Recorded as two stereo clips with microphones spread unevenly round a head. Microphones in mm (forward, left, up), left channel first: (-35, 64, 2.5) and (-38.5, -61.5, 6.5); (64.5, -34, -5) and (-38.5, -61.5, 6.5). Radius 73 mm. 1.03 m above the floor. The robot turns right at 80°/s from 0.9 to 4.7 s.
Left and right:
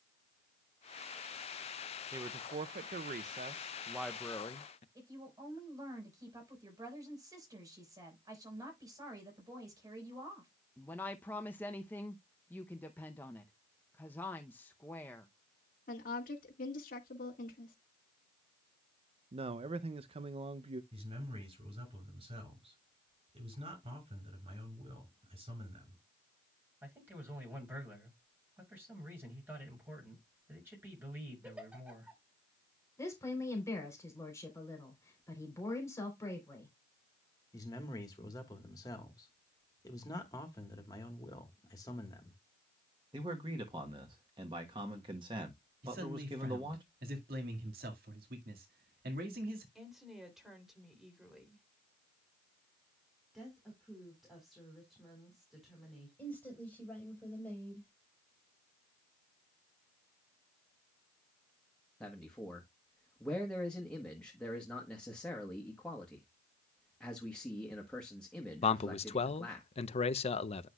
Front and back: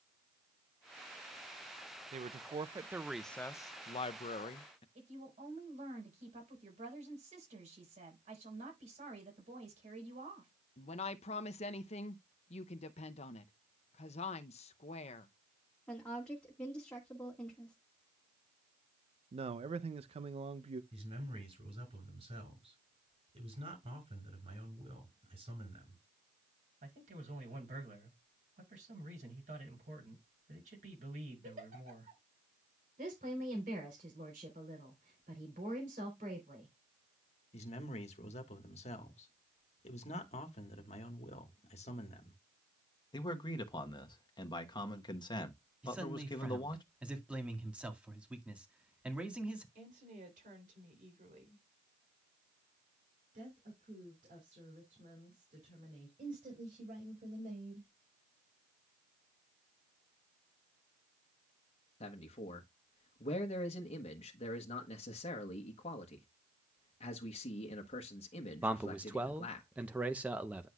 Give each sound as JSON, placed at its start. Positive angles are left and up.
{"t": 2.1, "sound": "a woman speaking", "azimuth_deg": -160, "distance_m": 0.5}
{"t": 5.0, "sound": "a woman speaking", "azimuth_deg": -155, "distance_m": 5.0}
{"t": 10.8, "sound": "a woman speaking", "azimuth_deg": 10, "distance_m": 0.6}
{"t": 15.9, "sound": "a woman speaking", "azimuth_deg": 100, "distance_m": 1.6}
{"t": 19.3, "sound": "a man speaking", "azimuth_deg": -135, "distance_m": 0.5}
{"t": 20.9, "sound": "a man speaking", "azimuth_deg": -135, "distance_m": 7.5}
{"t": 26.8, "sound": "a man speaking", "azimuth_deg": -165, "distance_m": 8.0}
{"t": 31.4, "sound": "a giggle", "azimuth_deg": -175, "distance_m": 2.5}
{"t": 33.0, "sound": "a woman speaking", "azimuth_deg": 155, "distance_m": 3.5}
{"t": 37.5, "sound": "a man speaking", "azimuth_deg": 20, "distance_m": 1.3}
{"t": 43.1, "sound": "a man speaking", "azimuth_deg": -30, "distance_m": 1.1}
{"t": 45.8, "sound": "a man speaking", "azimuth_deg": -85, "distance_m": 2.0}
{"t": 49.8, "sound": "a woman speaking", "azimuth_deg": 180, "distance_m": 3.0}
{"t": 53.3, "sound": "a woman speaking", "azimuth_deg": 180, "distance_m": 4.0}
{"t": 56.2, "sound": "a woman speaking", "azimuth_deg": 165, "distance_m": 5.5}
{"t": 62.0, "sound": "a man speaking", "azimuth_deg": 5, "distance_m": 1.0}
{"t": 68.6, "sound": "a man speaking", "azimuth_deg": 115, "distance_m": 0.7}